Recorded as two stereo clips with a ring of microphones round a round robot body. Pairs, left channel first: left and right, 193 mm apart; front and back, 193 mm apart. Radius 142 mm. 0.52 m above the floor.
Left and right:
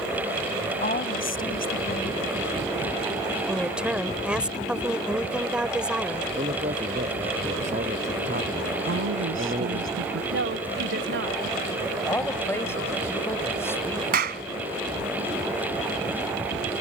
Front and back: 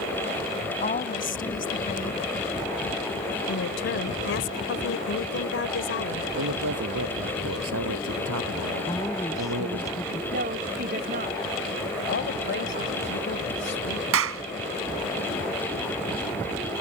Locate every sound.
0.8 s a woman speaking: 45° left
3.5 s a woman speaking: 5° right
6.3 s a man speaking: 155° right
8.8 s a woman speaking: 80° right
10.3 s a woman speaking: 125° right
12.1 s a man speaking: 15° left
14.1 s a clap: 150° right